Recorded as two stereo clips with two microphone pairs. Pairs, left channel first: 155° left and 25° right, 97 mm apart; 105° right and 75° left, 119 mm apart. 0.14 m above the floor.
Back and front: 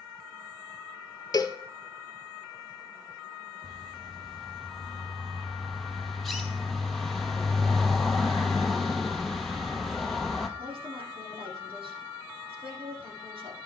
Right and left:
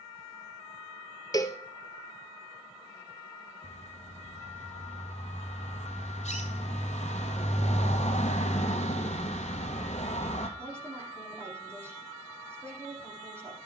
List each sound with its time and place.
1.3 s a cowbell: 160° right, 0.9 m
3.6 s a bird: 115° right, 1.4 m
10.6 s a woman speaking: 5° left, 6 m